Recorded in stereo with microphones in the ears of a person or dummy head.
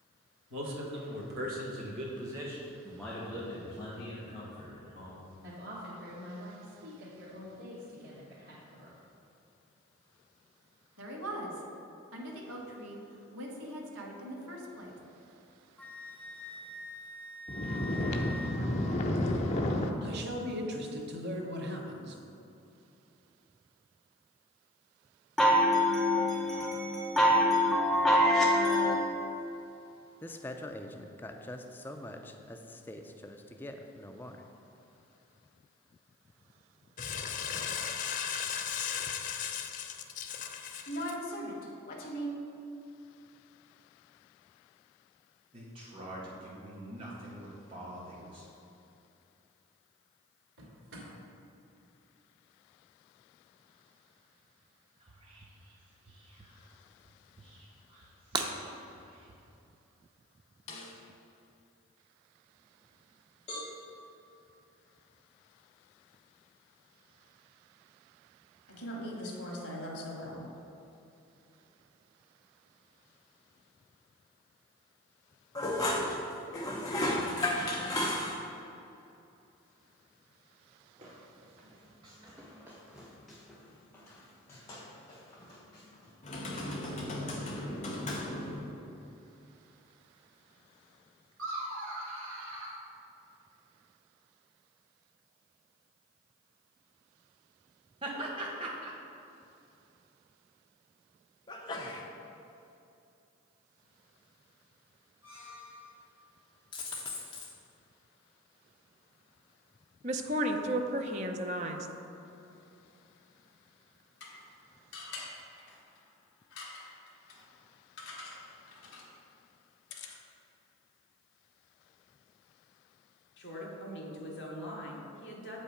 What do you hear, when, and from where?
0.5 s a man speaking: 70° right (ahead or behind), 1.4 m; by 5.2 s 35° left (ahead or behind), 2.5 m
5.4 s a woman speaking: 60° right (ahead or behind), 1.1 m
11.0 s a woman speaking: 75° right (ahead or behind), 1.2 m
15.8 s a flute: 5° left (ahead or behind), 0.6 m
17.5 s snoring: 35° left (ahead or behind), 0.6 m
20.0 s a man speaking: 60° right (ahead or behind), 0.8 m
25.4 s a chime: centre (ahead or behind), 0.8 m
30.2 s a man speaking: 10° left (ahead or behind), 0.5 m
37.0 s crumpling: 45° left (ahead or behind), 0.6 m
40.9 s a woman speaking: 45° left (ahead or behind), 1.4 m
45.5 s a man speaking: 25° right (ahead or behind), 1.9 m
50.6 s a drawer: 75° right (ahead or behind), 1.8 m
55.0 s whispering: 30° right (ahead or behind), 0.6 m
58.4 s breaking glass: 20° right (ahead or behind), 0.6 m
60.7 s a snare drum: 40° left (ahead or behind), 1.2 m
63.5 s a cowbell: 30° left (ahead or behind), 1.9 m
68.7 s a woman speaking: 80° left, 1.8 m
75.5 s dishes clattering: 20° left (ahead or behind), 0.9 m
81.0 s footsteps: 40° right (ahead or behind), 1.5 m; by 86.1 s 25° left (ahead or behind), 3 m
86.2 s typing on a keyboard: 30° left (ahead or behind), 1.1 m
91.4 s laughter: 65° right (ahead or behind), 2.5 m
98.0 s laughter: 25° right (ahead or behind), 1.2 m
101.5 s a sneeze: 20° left (ahead or behind), 1.0 m
105.2 s a squeak: 20° right (ahead or behind), 3 m
106.7 s a dropped coin: 25° left (ahead or behind), 0.8 m
110.0 s a woman speaking: 40° right (ahead or behind), 0.5 m
114.2 s dishes clattering: 80° left, 1.4 m
119.9 s a camera shutter: 70° left (ahead or behind), 1.1 m
123.4 s a woman speaking: 60° left (ahead or behind), 1.1 m